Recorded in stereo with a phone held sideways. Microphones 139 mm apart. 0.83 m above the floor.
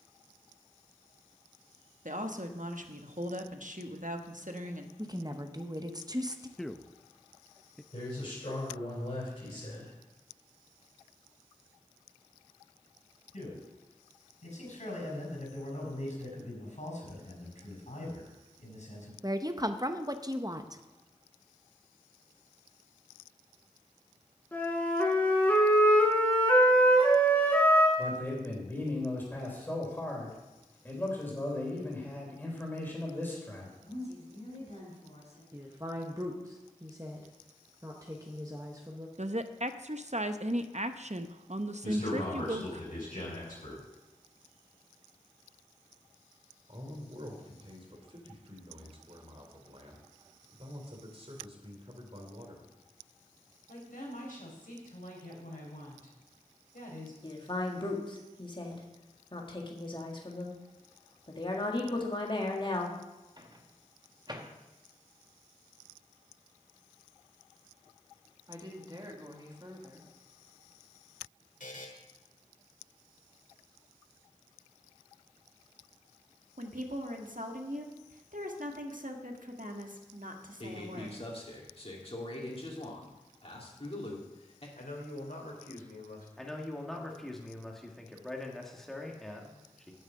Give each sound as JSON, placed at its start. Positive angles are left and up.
{"t": 2.0, "sound": "a woman speaking", "side_deg": -65, "distance_m": 1.0}
{"t": 5.0, "sound": "a woman speaking", "side_deg": -25, "distance_m": 0.8}
{"t": 6.6, "sound": "a man speaking", "side_deg": 0, "distance_m": 0.5}
{"t": 7.9, "sound": "a man speaking", "side_deg": 45, "distance_m": 4.5}
{"t": 13.3, "sound": "a man speaking", "side_deg": 60, "distance_m": 5.5}
{"t": 19.2, "sound": "a woman speaking", "side_deg": -25, "distance_m": 0.6}
{"t": 24.5, "sound": "a flute", "side_deg": 15, "distance_m": 2.0}
{"t": 28.0, "sound": "a man speaking", "side_deg": 15, "distance_m": 3.0}
{"t": 33.8, "sound": "a woman speaking", "side_deg": 50, "distance_m": 5.5}
{"t": 35.5, "sound": "a woman speaking", "side_deg": -25, "distance_m": 1.0}
{"t": 39.2, "sound": "a woman speaking", "side_deg": -55, "distance_m": 0.5}
{"t": 41.8, "sound": "a man speaking", "side_deg": 75, "distance_m": 4.0}
{"t": 46.7, "sound": "a man speaking", "side_deg": -45, "distance_m": 2.5}
{"t": 53.7, "sound": "a woman speaking", "side_deg": 75, "distance_m": 4.0}
{"t": 57.2, "sound": "a woman speaking", "side_deg": 35, "distance_m": 1.7}
{"t": 63.4, "sound": "a microwave", "side_deg": -30, "distance_m": 1.0}
{"t": 68.5, "sound": "a woman speaking", "side_deg": -30, "distance_m": 1.7}
{"t": 71.6, "sound": "a buzzer", "side_deg": 65, "distance_m": 1.5}
{"t": 76.6, "sound": "a woman speaking", "side_deg": -70, "distance_m": 1.4}
{"t": 80.6, "sound": "a man speaking", "side_deg": 45, "distance_m": 2.5}
{"t": 84.8, "sound": "a man speaking", "side_deg": 80, "distance_m": 2.5}
{"t": 86.4, "sound": "a man speaking", "side_deg": 5, "distance_m": 1.7}